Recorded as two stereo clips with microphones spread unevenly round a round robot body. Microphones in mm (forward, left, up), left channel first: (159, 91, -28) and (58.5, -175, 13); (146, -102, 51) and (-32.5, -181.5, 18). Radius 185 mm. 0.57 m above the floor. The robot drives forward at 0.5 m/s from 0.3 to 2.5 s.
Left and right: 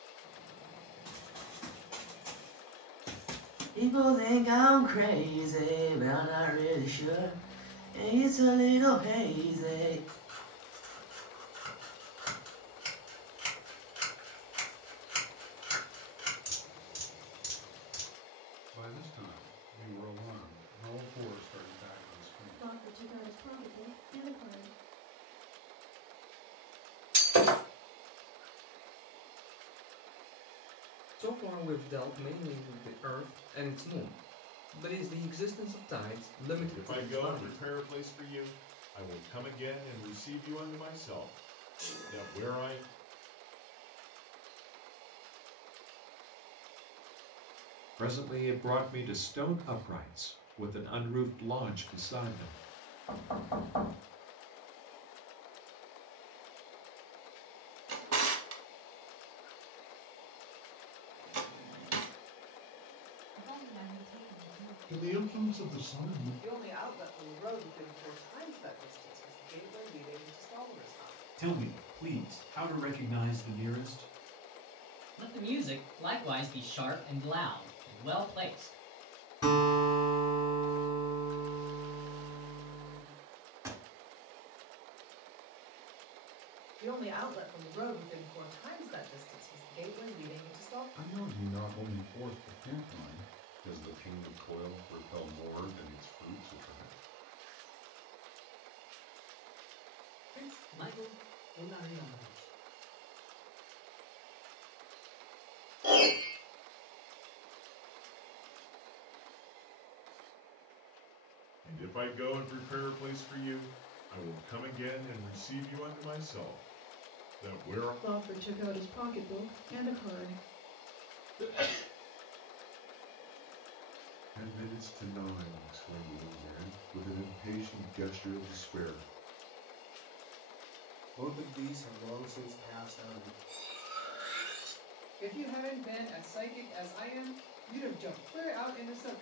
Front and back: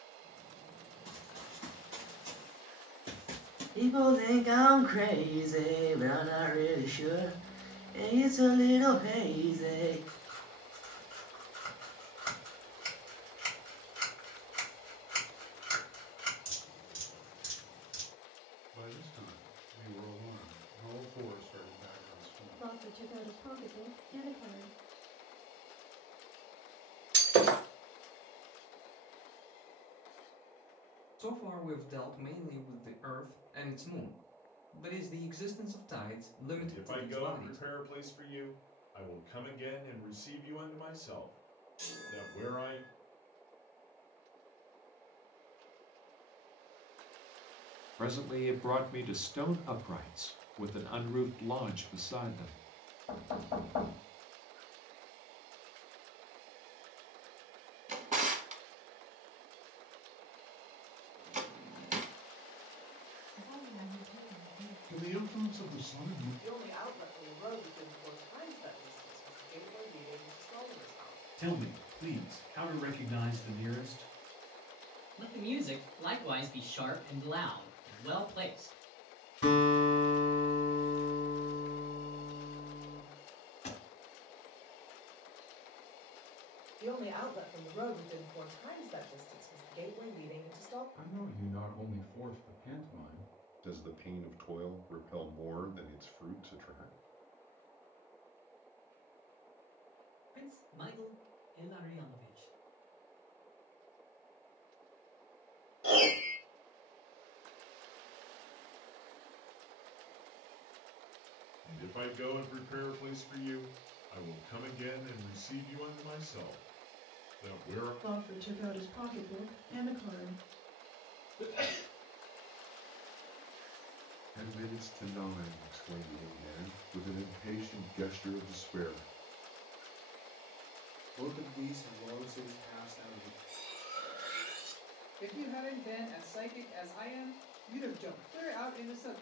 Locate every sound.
1.1 s running footsteps: 160° left, 1.2 m; by 3.6 s 130° left, 0.6 m
3.8 s singing: 155° right, 0.9 m
10.1 s scissors: 170° left, 2.5 m
16.4 s dripping: 160° left, 1.7 m
18.7 s a man speaking: 175° right, 1.7 m
22.6 s a woman speaking: 115° right, 0.7 m
27.1 s breaking glass: 150° right, 1.1 m
31.2 s a man speaking: 120° left, 0.9 m
36.6 s a man speaking: 100° left, 0.7 m
41.8 s a chime: 175° left, 1.9 m
48.0 s a man speaking: 95° right, 0.9 m
53.1 s knocking: 140° left, 2.5 m
57.9 s a drawer: 95° right, 0.7 m
63.4 s a woman speaking: 160° left, 2.5 m
64.9 s a man speaking: 125° left, 1.2 m
66.4 s a woman speaking: 140° left, 2 m
71.4 s a man speaking: 160° left, 1.7 m
75.2 s a man speaking: 155° right, 1.6 m
79.4 s a guitar: 150° left, 2 m
83.6 s a pop: 25° right, 0.5 m
86.8 s a woman speaking: 170° left, 1.9 m
91.0 s a man speaking: 130° left, 1.1 m
93.6 s a man speaking: 130° right, 0.7 m
100.3 s a man speaking: 140° left, 1.9 m
105.8 s a piano: 155° left, 2.0 m
111.6 s a man speaking: 140° left, 1.4 m
118.0 s a woman speaking: 120° left, 0.9 m
121.4 s a sneeze: 95° left, 0.8 m
124.3 s a man speaking: 90° right, 0.7 m
131.2 s a man speaking: 170° left, 0.6 m
133.5 s cutlery clinking: 140° right, 0.7 m
135.2 s a woman speaking: 130° left, 0.8 m